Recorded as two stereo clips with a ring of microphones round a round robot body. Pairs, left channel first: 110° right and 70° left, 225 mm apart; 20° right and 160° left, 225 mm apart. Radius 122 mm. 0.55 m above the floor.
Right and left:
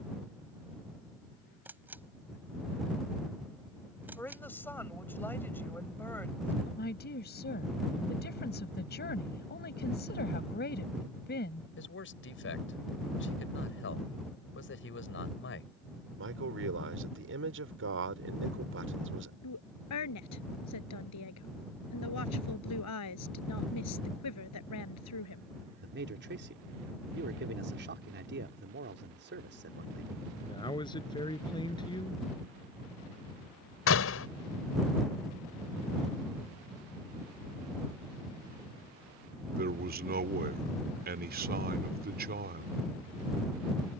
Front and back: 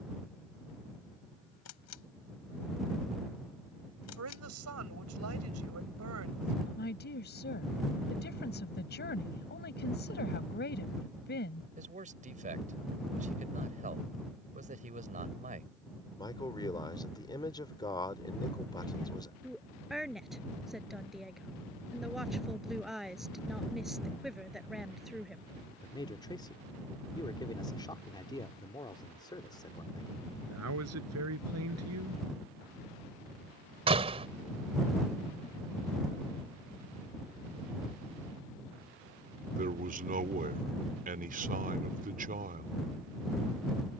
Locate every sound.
1.6 s a camera shutter: 15° right
4.2 s a woman speaking: 165° left
6.7 s a woman speaking: 65° right
11.8 s a man speaking: 145° right
16.2 s a man speaking: 50° left
19.4 s a woman speaking: 115° right
25.8 s a man speaking: 45° left
30.4 s a man speaking: 175° left
33.9 s a door slam: 135° right
39.5 s a man speaking: 110° left